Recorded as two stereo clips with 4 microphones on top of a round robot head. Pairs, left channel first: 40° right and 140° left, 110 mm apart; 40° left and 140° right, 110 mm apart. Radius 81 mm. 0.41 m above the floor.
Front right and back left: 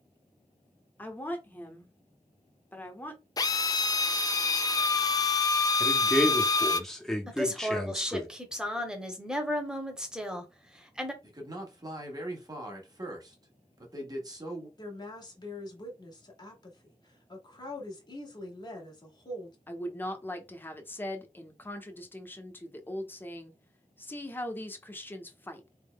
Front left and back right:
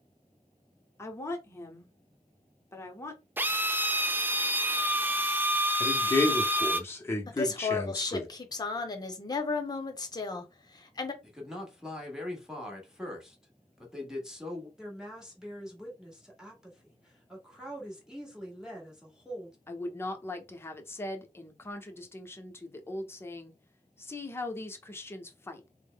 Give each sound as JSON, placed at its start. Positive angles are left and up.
{"t": 1.0, "sound": "a woman speaking", "azimuth_deg": 10, "distance_m": 1.0}
{"t": 3.4, "sound": "a drill", "azimuth_deg": -75, "distance_m": 0.5}
{"t": 5.8, "sound": "a man speaking", "azimuth_deg": 40, "distance_m": 0.8}
{"t": 7.3, "sound": "a woman speaking", "azimuth_deg": 60, "distance_m": 1.1}
{"t": 11.2, "sound": "a man speaking", "azimuth_deg": 145, "distance_m": 1.4}
{"t": 14.8, "sound": "a woman speaking", "azimuth_deg": -60, "distance_m": 1.6}
{"t": 19.7, "sound": "a woman speaking", "azimuth_deg": 5, "distance_m": 0.8}